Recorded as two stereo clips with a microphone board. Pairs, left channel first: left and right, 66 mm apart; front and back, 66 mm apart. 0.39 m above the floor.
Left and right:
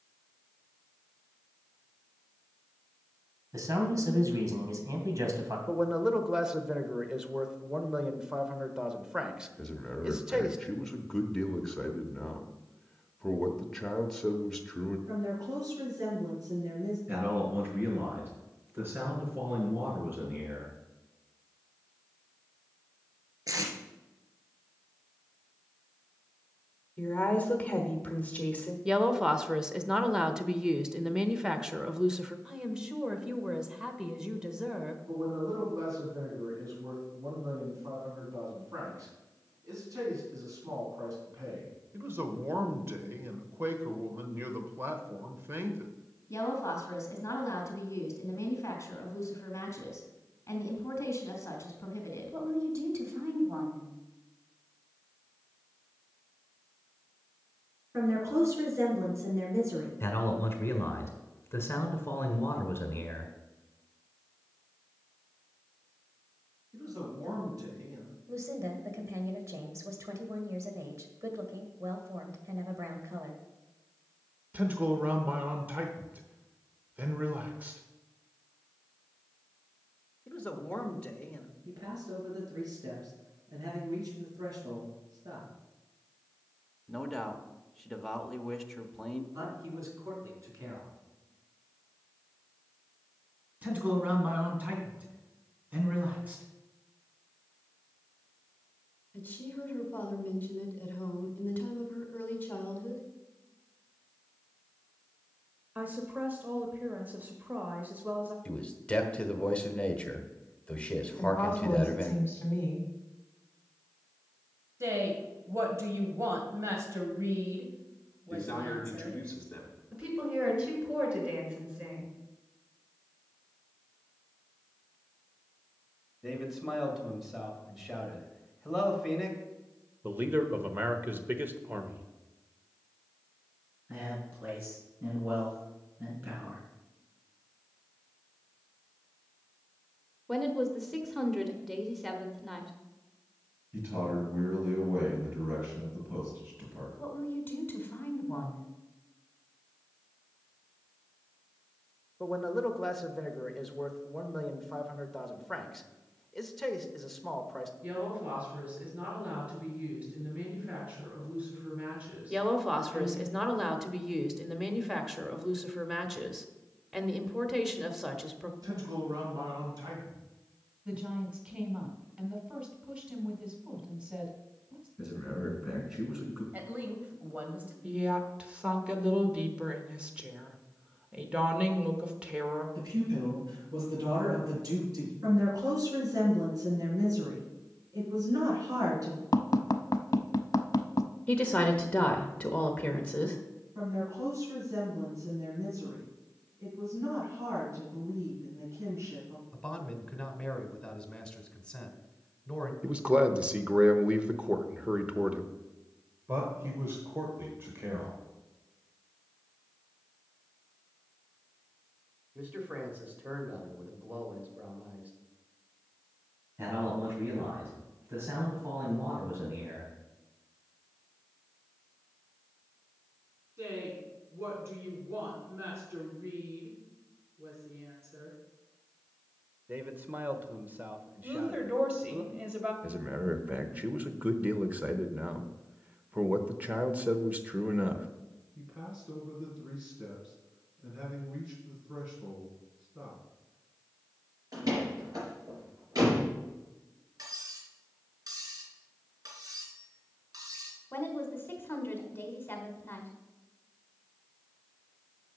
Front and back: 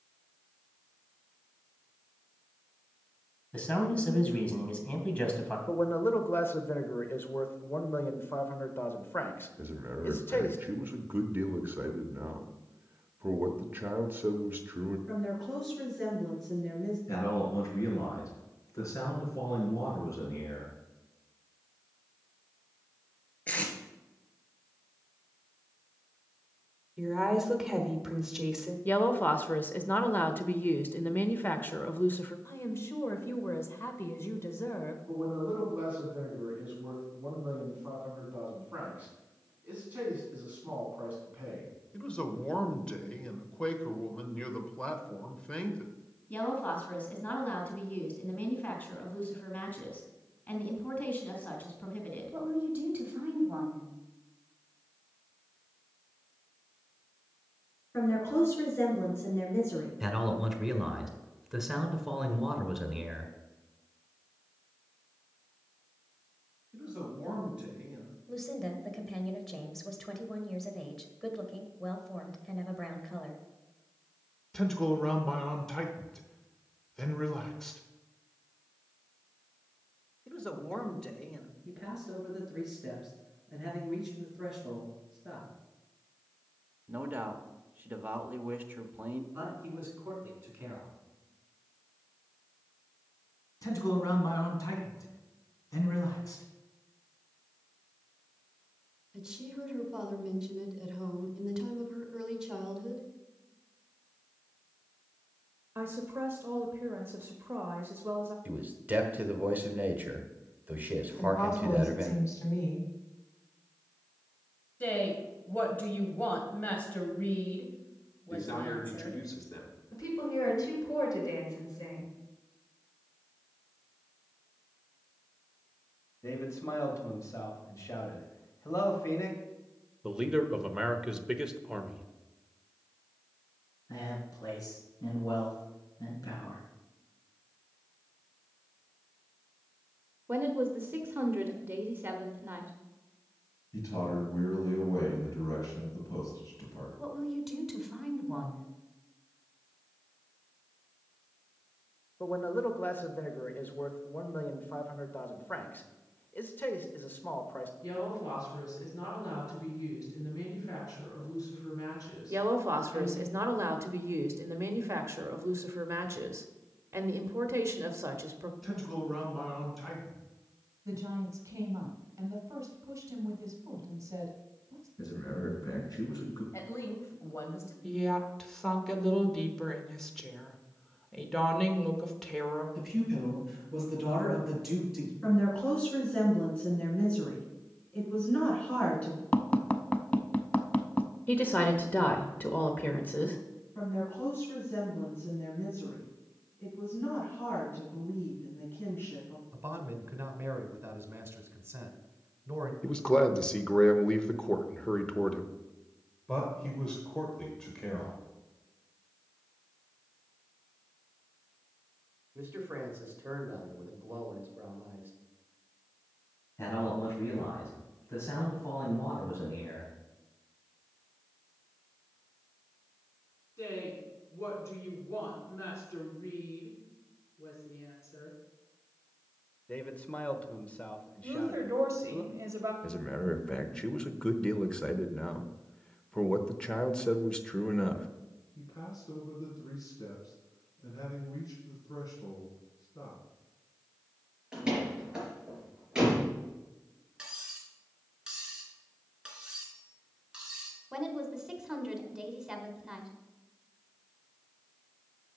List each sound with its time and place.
3.5 s a man speaking: 70° right, 2 m
5.7 s a man speaking: 20° right, 1.0 m
9.6 s a man speaking: 170° left, 0.8 m
15.1 s a woman speaking: 85° right, 5 m
17.1 s a man speaking: 35° right, 4.5 m
23.5 s tape being pulled: 70° right, 1.8 m
27.0 s a woman speaking: 105° left, 1.3 m
28.9 s a woman speaking: 20° right, 0.9 m
32.5 s a woman speaking: 15° right, 1.1 m
35.1 s a man speaking: 115° right, 4 m
41.9 s a man speaking: 65° right, 1.2 m
46.3 s a woman speaking: 55° left, 2.5 m
52.3 s a woman speaking: 120° right, 2.5 m
57.9 s a woman speaking: 50° right, 4 m
60.0 s a man speaking: 95° left, 1.5 m
66.7 s a man speaking: 105° right, 5.5 m
68.3 s a woman speaking: 85° right, 1.7 m
74.5 s a man speaking: 75° right, 1.0 m
80.3 s a man speaking: 60° left, 0.9 m
81.7 s a man speaking: 100° right, 5 m
86.9 s a man speaking: straight behind, 0.8 m
89.3 s a man speaking: 125° right, 3.5 m
93.6 s a man speaking: 25° right, 3 m
99.1 s a woman speaking: 110° left, 1.4 m
105.8 s a woman speaking: 140° right, 1.1 m
108.5 s a man speaking: 145° left, 1.2 m
111.2 s a woman speaking: 35° left, 3 m
114.8 s a woman speaking: 60° right, 3 m
118.3 s a man speaking: 20° left, 2.5 m
119.9 s a woman speaking: 25° right, 5 m
126.2 s a man speaking: 5° right, 2 m
130.0 s a man speaking: 110° right, 0.9 m
133.9 s a man speaking: 30° right, 3.5 m
140.3 s a woman speaking: straight behind, 1.1 m
143.7 s a man speaking: 35° right, 5 m
147.0 s a woman speaking: 95° left, 1.6 m
152.2 s a man speaking: 5° left, 1.1 m
157.8 s a woman speaking: 25° right, 5.5 m
162.3 s a woman speaking: 175° right, 1.1 m
168.6 s a man speaking: 90° right, 4.5 m
170.8 s a woman speaking: 155° right, 2.5 m
175.0 s a man speaking: 10° right, 4.5 m
176.5 s a woman speaking: 30° right, 2 m
177.8 s a woman speaking: 70° right, 1.3 m
182.8 s a man speaking: 95° right, 5.5 m
185.2 s a woman speaking: 75° right, 4.5 m
189.3 s tapping: 65° left, 0.5 m
191.3 s a woman speaking: 35° left, 0.9 m
193.8 s a woman speaking: 55° right, 3.5 m
199.5 s a man speaking: 160° left, 1.3 m
202.8 s a man speaking: 55° right, 0.8 m
206.3 s a man speaking: 75° right, 1.6 m
212.3 s a man speaking: 140° right, 1.9 m
216.6 s a man speaking: 45° right, 3 m
223.6 s a woman speaking: 45° right, 5 m
229.7 s a man speaking: 55° right, 0.9 m
231.2 s a woman speaking: 150° right, 2 m
232.8 s a man speaking: 60° right, 0.9 m
238.6 s a man speaking: 25° right, 3.5 m
244.5 s a door slam: 100° right, 4 m
247.2 s cutlery clinking: 105° right, 2.5 m
250.9 s a woman speaking: 105° left, 1.4 m